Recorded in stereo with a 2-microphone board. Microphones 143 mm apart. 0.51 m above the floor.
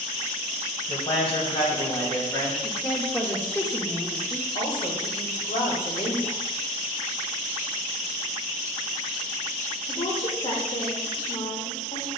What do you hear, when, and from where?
0.9 s a man speaking: 45° left (ahead or behind), 2.5 m; by 2.5 s 25° left (ahead or behind), 2.5 m
2.6 s a woman speaking: 15° left (ahead or behind), 1.0 m
4.5 s a woman speaking: 60° left (ahead or behind), 1.7 m
9.9 s a woman speaking: 40° left (ahead or behind), 1.2 m